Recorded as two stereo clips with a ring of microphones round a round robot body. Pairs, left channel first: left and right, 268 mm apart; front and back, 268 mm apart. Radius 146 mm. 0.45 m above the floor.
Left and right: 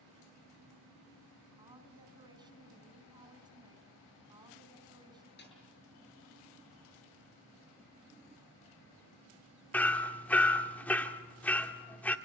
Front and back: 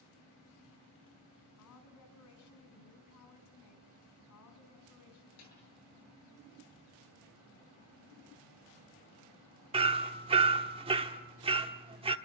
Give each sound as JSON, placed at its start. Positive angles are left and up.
{"t": 1.6, "sound": "a woman speaking", "azimuth_deg": -15, "distance_m": 4.5}
{"t": 5.4, "sound": "a snare drum", "azimuth_deg": 40, "distance_m": 8.5}
{"t": 9.7, "sound": "hammering", "azimuth_deg": 165, "distance_m": 1.0}